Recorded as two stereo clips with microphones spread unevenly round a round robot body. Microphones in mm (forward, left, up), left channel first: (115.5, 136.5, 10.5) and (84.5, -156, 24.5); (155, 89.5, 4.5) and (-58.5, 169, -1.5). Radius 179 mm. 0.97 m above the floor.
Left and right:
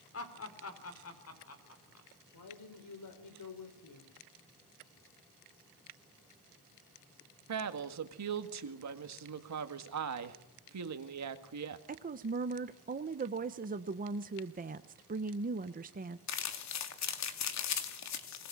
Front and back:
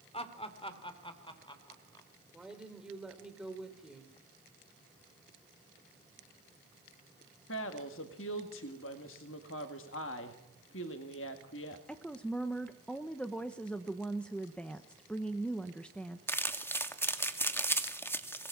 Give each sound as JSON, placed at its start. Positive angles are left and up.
{"t": 0.1, "sound": "laughter", "azimuth_deg": 45, "distance_m": 3.5}
{"t": 2.3, "sound": "a woman speaking", "azimuth_deg": 75, "distance_m": 4.0}
{"t": 7.5, "sound": "a woman speaking", "azimuth_deg": -70, "distance_m": 2.0}
{"t": 11.9, "sound": "a woman speaking", "azimuth_deg": -105, "distance_m": 0.7}
{"t": 16.3, "sound": "crumpling", "azimuth_deg": 60, "distance_m": 2.5}